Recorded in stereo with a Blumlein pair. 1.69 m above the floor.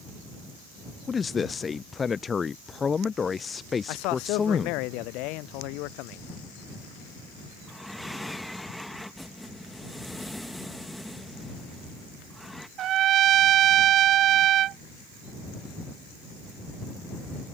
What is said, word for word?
What is this, a planetary parliament or a spaceport saloon? I saw Silver and Mary the other day and told her you were coming.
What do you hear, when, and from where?
1.1 s a man speaking: 15° left
3.9 s a man speaking: 40° left
7.7 s breathing: straight ahead
12.8 s a trumpet: 30° right